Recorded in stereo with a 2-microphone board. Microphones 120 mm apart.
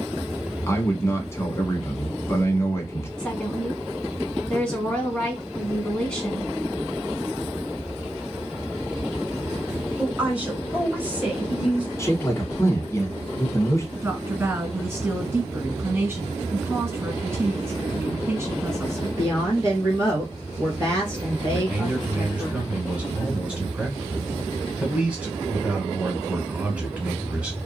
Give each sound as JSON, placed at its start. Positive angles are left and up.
{"t": 0.7, "sound": "a man speaking", "side_deg": 25, "distance_m": 1.1}
{"t": 3.2, "sound": "a woman speaking", "side_deg": 10, "distance_m": 1.5}
{"t": 10.0, "sound": "a woman speaking", "side_deg": -15, "distance_m": 2.5}
{"t": 12.0, "sound": "a man speaking", "side_deg": 25, "distance_m": 1.3}
{"t": 13.9, "sound": "a woman speaking", "side_deg": -20, "distance_m": 1.6}
{"t": 19.2, "sound": "a woman speaking", "side_deg": -25, "distance_m": 1.6}
{"t": 21.5, "sound": "a man speaking", "side_deg": -10, "distance_m": 1.5}